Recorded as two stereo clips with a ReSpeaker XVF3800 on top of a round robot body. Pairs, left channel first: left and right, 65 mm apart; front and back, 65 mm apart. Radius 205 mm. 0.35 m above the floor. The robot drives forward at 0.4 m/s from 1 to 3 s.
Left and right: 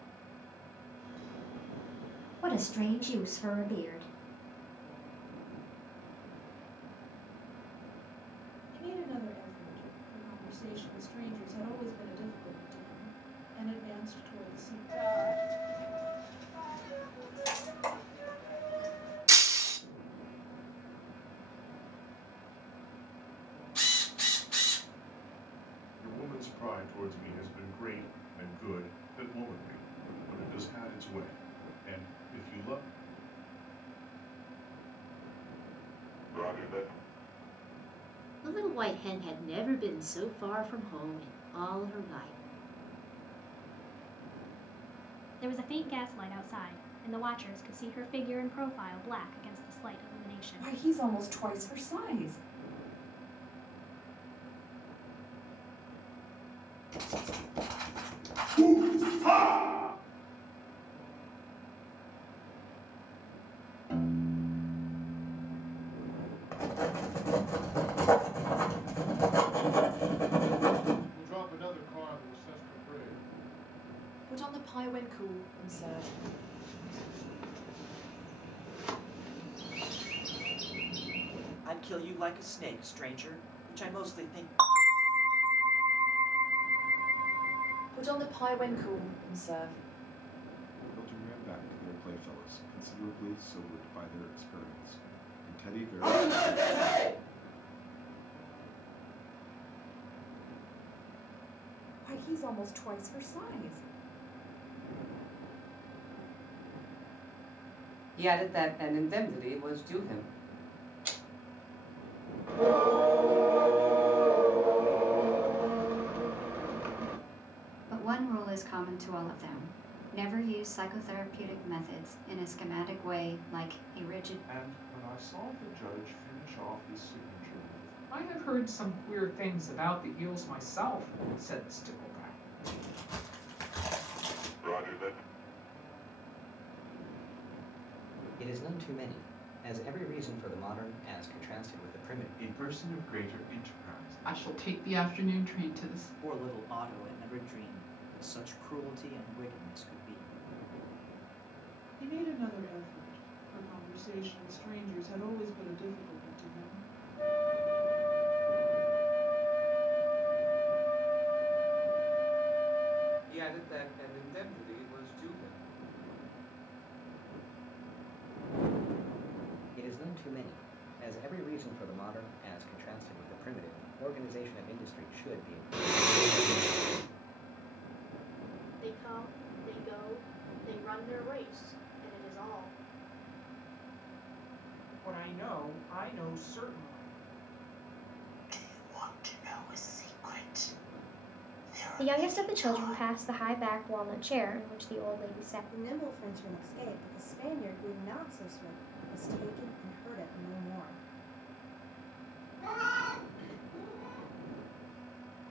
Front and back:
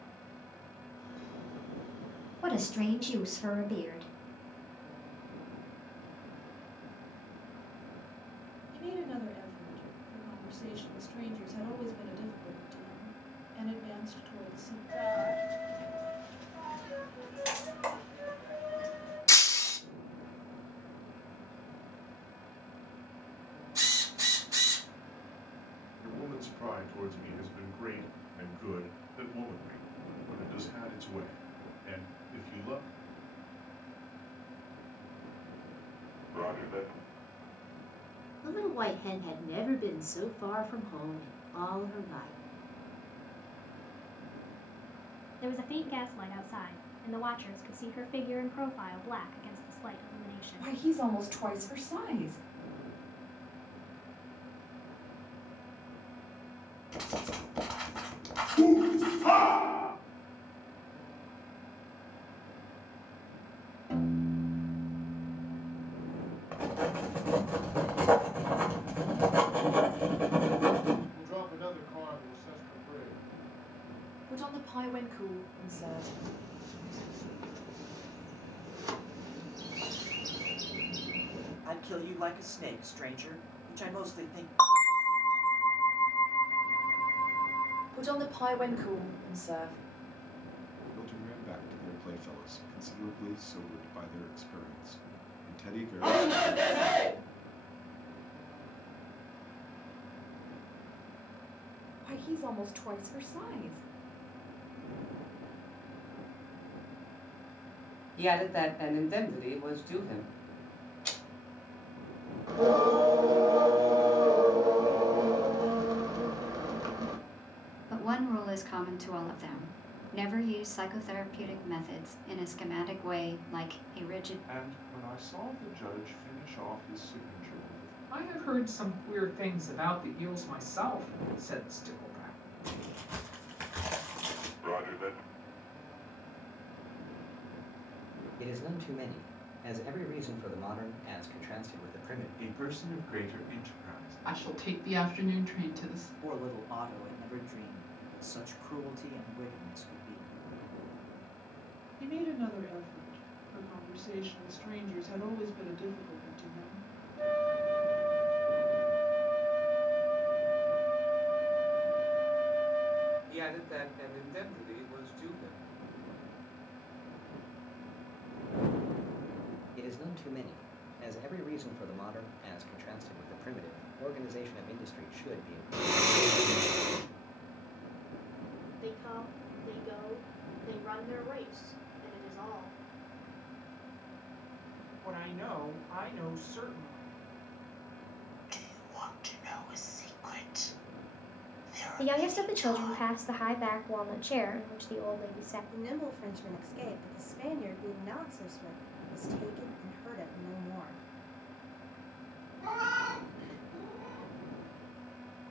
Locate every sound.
2.4 s a woman speaking: 60° left, 1.1 m; by 4.1 s 85° left, 1.1 m
8.7 s a woman speaking: 95° right, 1.5 m
14.9 s a dropped coin: 110° left, 1.5 m
19.3 s breaking glass: 45° right, 0.5 m
23.8 s a drill: 165° left, 1.6 m
26.0 s a man speaking: 145° left, 2.5 m
36.3 s a man speaking: straight behind, 0.9 m
38.4 s a woman speaking: 15° right, 1.1 m
45.4 s a woman speaking: 25° left, 0.9 m
50.6 s a woman speaking: 125° right, 1.9 m
56.9 s writing: 100° right, 0.9 m
58.6 s a shout: 50° right, 1.3 m
63.9 s a piano: 155° right, 1.9 m
66.5 s writing: 130° left, 1.3 m
71.1 s a man speaking: 165° right, 1.8 m
74.3 s a woman speaking: 175° right, 1.0 m
75.7 s a bird: 170° right, 1.1 m
81.7 s a man speaking: 175° left, 1.3 m
84.6 s a bell: 45° right, 0.9 m
87.9 s a woman speaking: 150° left, 2.5 m
91.0 s a man speaking: 65° left, 1.0 m
96.0 s a shout: 120° left, 1.9 m
102.0 s a woman speaking: 120° left, 1.0 m
108.2 s a man speaking: 55° right, 1.4 m
111.0 s a man speaking: 60° right, 1.4 m
112.5 s singing: 150° right, 0.6 m
117.9 s a woman speaking: 90° right, 1.4 m
124.5 s a man speaking: 110° right, 1.7 m
128.1 s a woman speaking: 145° left, 2.5 m
132.6 s a crack: 130° left, 1.0 m
134.6 s a man speaking: 165° right, 0.9 m
138.4 s a man speaking: 155° left, 1.7 m
142.4 s a man speaking: 145° left, 2.5 m
144.2 s a woman speaking: 160° left, 2.5 m
146.2 s a man speaking: 165° right, 1.2 m
152.0 s a woman speaking: 115° right, 1.6 m
157.2 s a flute: 105° left, 1.1 m
163.3 s a man speaking: 150° left, 2.5 m
169.8 s a man speaking: 85° left, 0.8 m
175.7 s snoring: 160° right, 1.7 m
178.8 s a woman speaking: 155° left, 2.5 m
185.0 s a woman speaking: 140° left, 1.4 m
188.5 s whispering: 100° right, 1.3 m
192.0 s a woman speaking: 40° right, 0.9 m
195.7 s a woman speaking: 100° left, 1.8 m
202.6 s a cat meowing: 170° left, 1.6 m